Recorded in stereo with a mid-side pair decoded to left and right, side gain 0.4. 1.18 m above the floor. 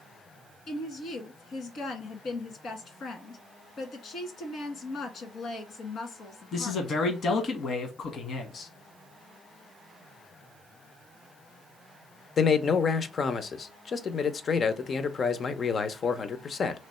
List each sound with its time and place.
0.7 s a woman speaking: 70° left, 1.7 m
6.5 s a man speaking: 60° left, 1.3 m
12.4 s a man speaking: 50° left, 0.7 m